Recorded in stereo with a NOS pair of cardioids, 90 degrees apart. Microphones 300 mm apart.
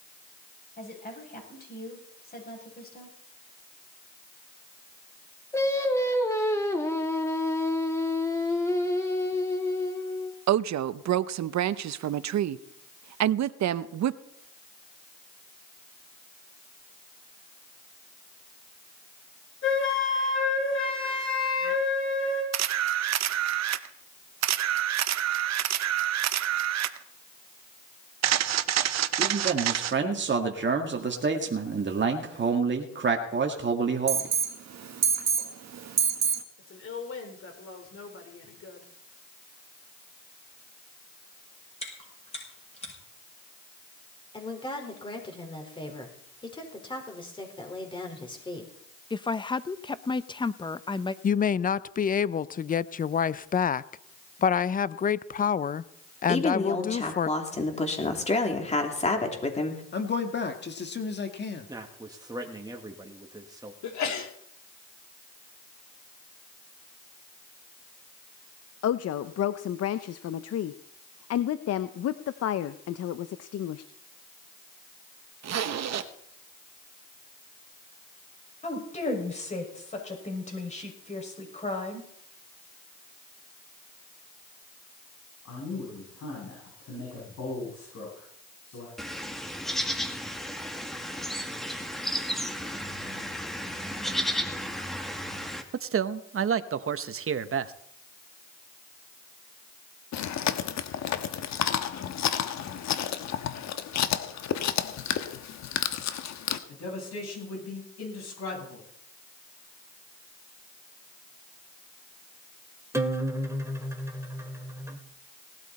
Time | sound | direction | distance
0.8 | a woman speaking | 30° left | 7.5 m
5.5 | singing | 10° left | 2.5 m
10.5 | a woman speaking | 65° right | 0.8 m
19.6 | a flute | 40° left | 8 m
22.5 | a camera shutter | 60° right | 0.7 m
29.2 | a man speaking | 35° right | 1.9 m
34.1 | an alarm | 60° right | 1.3 m
36.6 | a woman speaking | 45° left | 4.5 m
41.8 | chewing | 20° left | 6.5 m
44.3 | a woman speaking | 15° left | 4.5 m
49.1 | a woman speaking | 15° left | 0.8 m
51.2 | a woman speaking | 30° left | 0.5 m
56.3 | a woman speaking | 20° left | 3 m
59.9 | a man speaking | 35° left | 1.7 m
61.7 | a man speaking | 15° right | 2.0 m
63.8 | a sneeze | 70° left | 3 m
68.8 | a woman speaking | 55° left | 0.7 m
75.4 | a zipper | 60° right | 1.2 m
78.6 | a woman speaking | 25° left | 6 m
85.5 | a man speaking | 60° left | 7.5 m
89.0 | a bird | straight ahead | 2 m
95.7 | a man speaking | 45° right | 1.1 m
100.1 | chewing | 65° left | 1.3 m
106.7 | a man speaking | 60° left | 10 m
112.9 | a guitar | 10° right | 2 m